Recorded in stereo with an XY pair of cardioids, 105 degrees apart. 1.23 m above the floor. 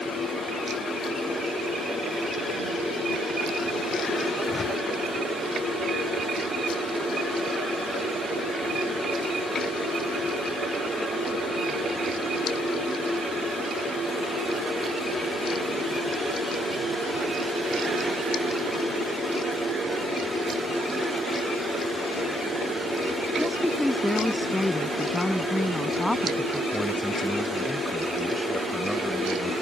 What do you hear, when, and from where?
4.5 s a whoosh: 30° left
23.4 s a woman speaking: 10° left
26.7 s a man speaking: 5° left